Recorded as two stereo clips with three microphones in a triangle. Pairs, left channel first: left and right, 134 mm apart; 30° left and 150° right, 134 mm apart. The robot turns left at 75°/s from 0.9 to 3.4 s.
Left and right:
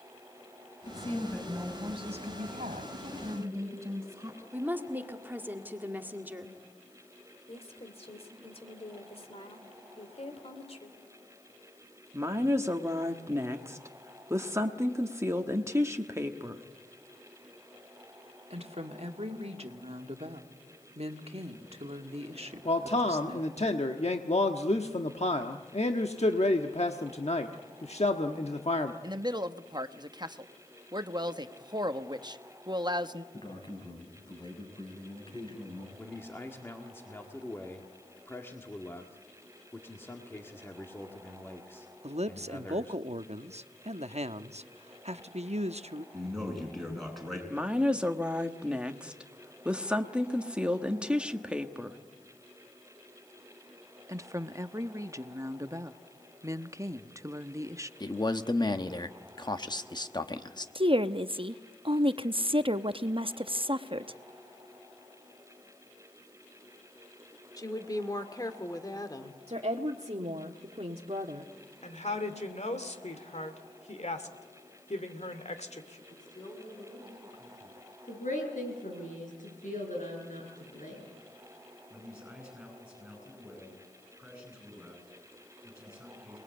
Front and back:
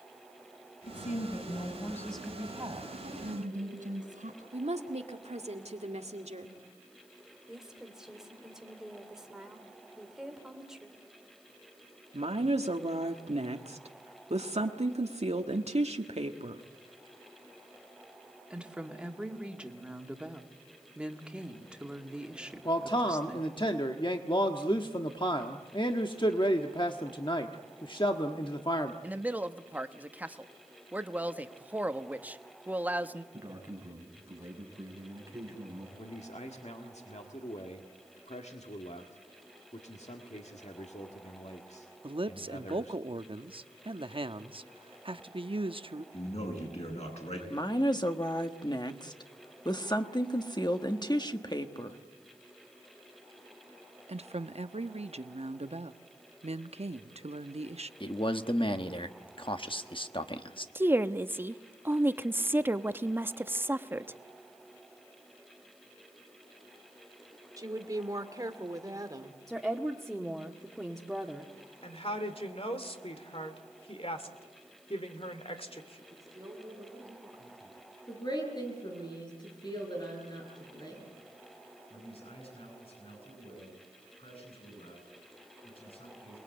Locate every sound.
0.8 s a woman speaking: 35° left, 5 m; by 2.8 s 110° right, 5 m
2.9 s a woman speaking: 120° right, 4.5 m; by 4.4 s 155° right, 4.5 m
4.5 s a woman speaking: 165° right, 2 m
7.5 s a woman speaking: 125° left, 2.5 m
12.1 s a woman speaking: 155° right, 1.3 m
18.5 s a woman speaking: 70° right, 1.8 m
22.6 s a man speaking: 75° left, 1.2 m
29.0 s a man speaking: 80° right, 0.9 m
33.3 s a man speaking: 145° left, 5.5 m
36.0 s a man speaking: 20° left, 1.7 m
42.0 s a man speaking: 110° right, 0.9 m
46.1 s a man speaking: straight ahead, 6.5 m
47.5 s a woman speaking: 10° right, 1.4 m
54.1 s a woman speaking: 150° right, 0.8 m
58.0 s a man speaking: 50° left, 1.2 m
60.8 s a woman speaking: 80° right, 0.8 m
67.6 s a woman speaking: 150° left, 1.8 m
69.5 s a woman speaking: 55° right, 1.5 m
71.8 s a woman speaking: 70° left, 2.5 m
76.1 s a woman speaking: 145° left, 6 m
78.1 s a woman speaking: 85° left, 9.5 m
81.9 s a man speaking: 5° right, 9.5 m